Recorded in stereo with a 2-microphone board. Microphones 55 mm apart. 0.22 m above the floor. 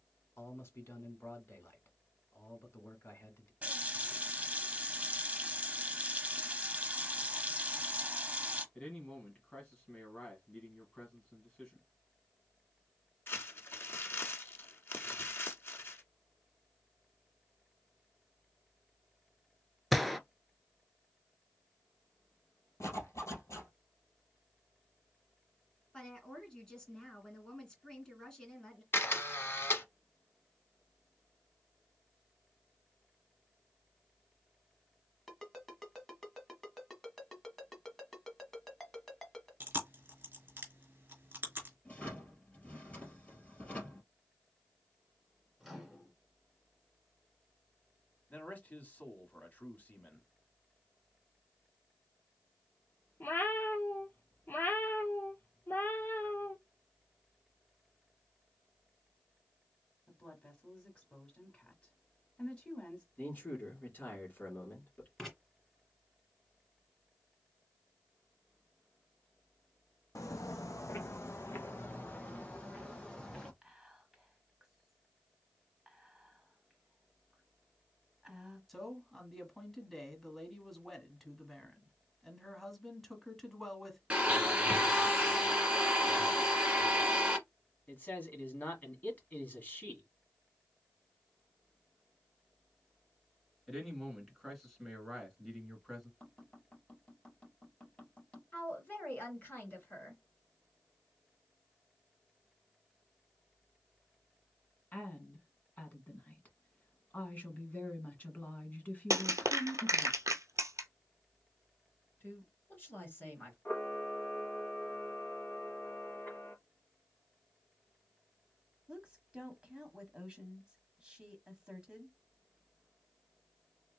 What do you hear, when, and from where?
0.4 s a man speaking: 50° left (ahead or behind), 1.6 m
3.6 s a running tap: 25° right (ahead or behind), 0.7 m
8.8 s a man speaking: 15° left (ahead or behind), 1.5 m
13.3 s crumpling: 45° left (ahead or behind), 0.9 m
19.9 s a gunshot: 5° left (ahead or behind), 0.5 m
22.8 s a zipper: 60° left (ahead or behind), 2 m
25.9 s a woman speaking: 15° left (ahead or behind), 2.5 m
28.9 s a camera shutter: 45° left (ahead or behind), 1.1 m
35.3 s a ringtone: 5° left (ahead or behind), 1.3 m
39.6 s chewing: 35° right (ahead or behind), 1.7 m
41.9 s a drawer: 25° left (ahead or behind), 2.5 m
45.6 s a microwave: centre (ahead or behind), 1.9 m
48.3 s a man speaking: 35° left (ahead or behind), 1.3 m
53.2 s a cat meowing: 40° left (ahead or behind), 1.0 m
60.1 s a woman speaking: 20° left (ahead or behind), 1.2 m
63.2 s a man speaking: 35° left (ahead or behind), 2.5 m
65.2 s writing: 5° left (ahead or behind), 2.5 m
70.2 s footsteps: 75° left (ahead or behind), 0.8 m; by 73.5 s 15° left (ahead or behind), 1.8 m
73.6 s whispering: 5° right (ahead or behind), 1.3 m
78.7 s a man speaking: 5° left (ahead or behind), 1.3 m
84.1 s a blender: 20° right (ahead or behind), 1.5 m
87.9 s a man speaking: 35° left (ahead or behind), 1.9 m
93.7 s a man speaking: centre (ahead or behind), 2.5 m
96.2 s tapping: 20° left (ahead or behind), 2.5 m
98.5 s a woman speaking: 35° left (ahead or behind), 3 m
104.9 s a woman speaking: 30° left (ahead or behind), 2 m
109.1 s crushing: 75° right (ahead or behind), 0.8 m
112.2 s a woman speaking: 35° left (ahead or behind), 2.5 m
113.7 s a camera shutter: 35° left (ahead or behind), 1.3 m
118.9 s a woman speaking: 15° right (ahead or behind), 1.3 m